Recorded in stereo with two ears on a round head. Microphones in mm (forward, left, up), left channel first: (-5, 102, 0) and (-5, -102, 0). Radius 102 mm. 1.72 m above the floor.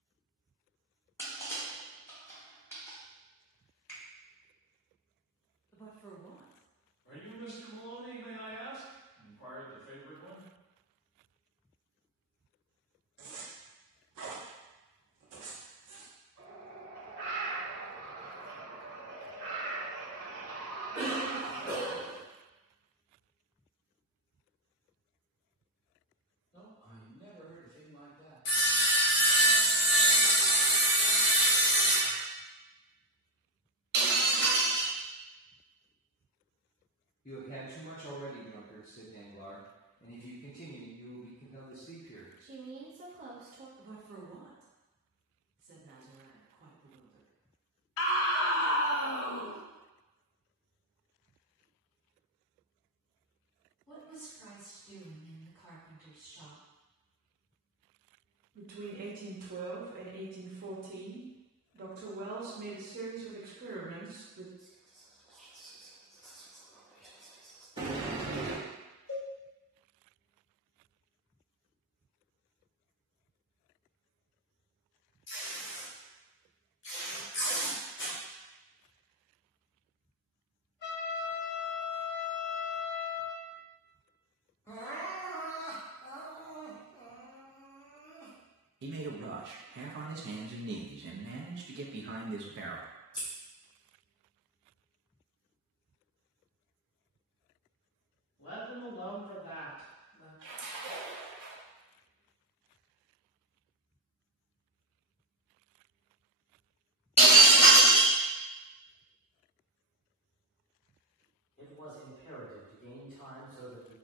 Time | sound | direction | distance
1.2 | crushing | 10° left (ahead or behind) | 0.6 m
3.9 | a finger snap | 10° left (ahead or behind) | 0.7 m
5.7 | a woman speaking | 10° left (ahead or behind) | 0.6 m
7.0 | a man speaking | 55° left (ahead or behind) | 1.7 m
13.2 | a zipper | 65° right (ahead or behind) | 0.8 m
16.4 | a bird | 60° right (ahead or behind) | 1.2 m
20.9 | a cough | centre (ahead or behind) | 0.9 m
26.5 | a man speaking | 35° left (ahead or behind) | 2.0 m
28.4 | sawing | 50° left (ahead or behind) | 0.7 m
33.9 | breaking glass | 45° right (ahead or behind) | 1.1 m
37.2 | a man speaking | 35° left (ahead or behind) | 0.6 m
42.4 | a woman speaking | 40° right (ahead or behind) | 0.6 m
43.8 | a woman speaking | 50° right (ahead or behind) | 0.9 m
48.0 | a scream | 65° left (ahead or behind) | 0.5 m
53.9 | a woman speaking | 20° left (ahead or behind) | 1.4 m
58.5 | a woman speaking | 40° right (ahead or behind) | 0.9 m
64.6 | whispering | centre (ahead or behind) | 0.5 m
67.8 | a sliding door | 15° right (ahead or behind) | 0.6 m
69.1 | a cowbell | 50° left (ahead or behind) | 0.7 m
75.3 | tape being pulled | 50° left (ahead or behind) | 0.8 m
80.8 | a trumpet | 45° left (ahead or behind) | 0.5 m
84.7 | crying | 10° left (ahead or behind) | 0.6 m
88.8 | a man speaking | 50° right (ahead or behind) | 0.6 m
93.2 | scissors | 25° left (ahead or behind) | 0.6 m
98.4 | a woman speaking | 50° left (ahead or behind) | 1.2 m
100.4 | a splash | 60° right (ahead or behind) | 1.1 m
107.2 | breaking glass | 30° left (ahead or behind) | 0.9 m
111.6 | a man speaking | 35° left (ahead or behind) | 1.8 m